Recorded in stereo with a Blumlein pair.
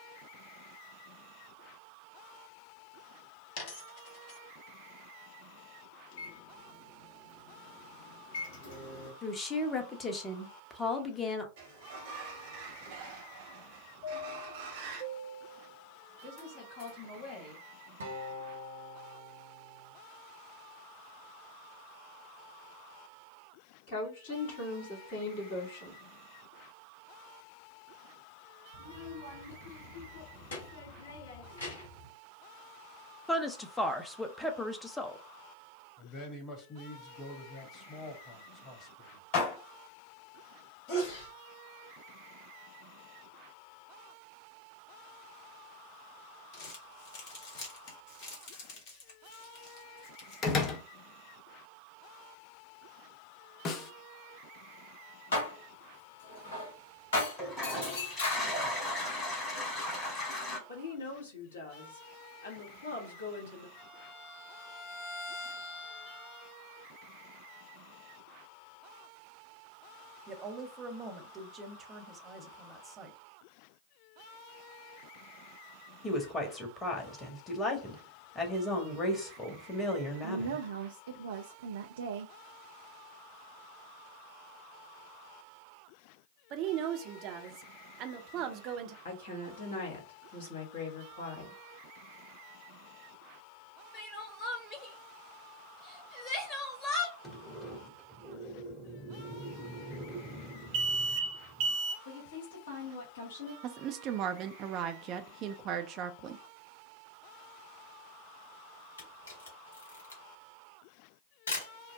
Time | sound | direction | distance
3.6 | a dropped coin | 45° left | 1.4 m
6.1 | a microwave | 50° left | 1.9 m
9.2 | a woman speaking | 15° left | 1.0 m
11.6 | a sliding door | 55° right | 1.0 m
14.0 | a chime | 50° left | 2 m
16.2 | a woman speaking | 35° left | 2 m
18.0 | a guitar | 70° right | 1.1 m
23.9 | a woman speaking | 50° left | 2 m
28.7 | a child speaking | 65° left | 2 m
33.3 | a woman speaking | 5° left | 0.7 m
36.0 | a man speaking | 25° left | 1.7 m
39.3 | dishes clattering | 45° left | 2.5 m
40.9 | a sneeze | 40° left | 2.5 m
46.5 | crumpling | 45° left | 1.8 m
50.4 | a door slam | 30° left | 0.8 m
53.6 | a snare drum | 30° left | 0.6 m
55.3 | dishes clattering | 60° left | 1.7 m
57.4 | a toilet flushing | 20° left | 1.7 m
60.7 | a woman speaking | 65° left | 2 m
63.8 | a violin | 25° left | 1.7 m
70.3 | a woman speaking | 20° right | 1.0 m
76.0 | a woman speaking | 20° left | 1.4 m
80.2 | a woman speaking | 60° right | 0.5 m
86.5 | a woman speaking | 40° right | 0.8 m
89.0 | a woman speaking | 55° left | 1.7 m
93.9 | crying | 25° left | 1.5 m
97.2 | a sliding door | 20° left | 1.4 m
100.7 | an alarm | 40° right | 0.6 m
102.0 | a woman speaking | 65° left | 1.7 m
103.6 | a woman speaking | 35° right | 0.5 m
109.0 | a camera shutter | 70° left | 1.8 m